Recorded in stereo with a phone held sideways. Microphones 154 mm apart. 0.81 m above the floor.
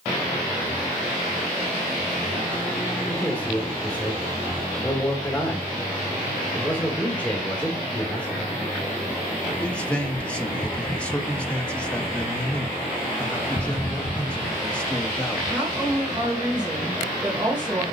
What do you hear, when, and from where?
3.0 s a man speaking: 10° left (ahead or behind), 2.5 m
9.6 s a man speaking: 10° left (ahead or behind), 1.5 m
15.5 s a woman speaking: 25° right (ahead or behind), 3.5 m